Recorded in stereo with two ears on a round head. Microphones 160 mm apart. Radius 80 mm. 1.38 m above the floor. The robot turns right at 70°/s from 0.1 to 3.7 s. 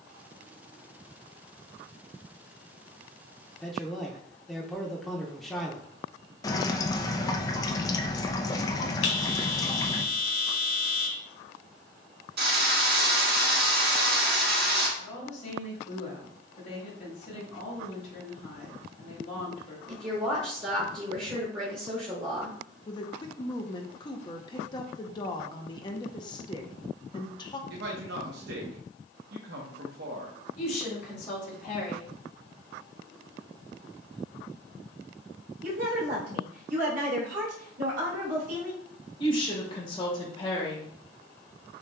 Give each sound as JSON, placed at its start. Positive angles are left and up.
{"t": 3.6, "sound": "a man speaking", "side_deg": 5, "distance_m": 1.0}
{"t": 6.4, "sound": "dripping", "side_deg": 20, "distance_m": 0.5}
{"t": 9.0, "sound": "a bell", "side_deg": 75, "distance_m": 1.6}
{"t": 12.4, "sound": "a drill", "side_deg": -55, "distance_m": 1.6}
{"t": 15.0, "sound": "a woman speaking", "side_deg": 40, "distance_m": 2.5}
{"t": 19.9, "sound": "a woman speaking", "side_deg": -25, "distance_m": 1.3}
{"t": 22.9, "sound": "a woman speaking", "side_deg": 25, "distance_m": 0.7}
{"t": 27.7, "sound": "a man speaking", "side_deg": -60, "distance_m": 0.9}
{"t": 30.6, "sound": "a woman speaking", "side_deg": 45, "distance_m": 3.0}
{"t": 35.6, "sound": "a woman speaking", "side_deg": -50, "distance_m": 2.0}
{"t": 39.2, "sound": "a woman speaking", "side_deg": 30, "distance_m": 1.7}